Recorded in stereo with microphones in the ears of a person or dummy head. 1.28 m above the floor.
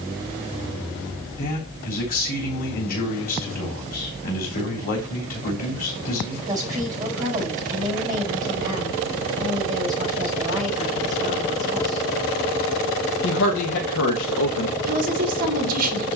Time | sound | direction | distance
1.4 | a man speaking | 45° left (ahead or behind) | 3.5 m
6.5 | a woman speaking | 20° right (ahead or behind) | 5 m
13.2 | a man speaking | 70° left (ahead or behind) | 1.2 m
14.8 | a woman speaking | 50° right (ahead or behind) | 1.9 m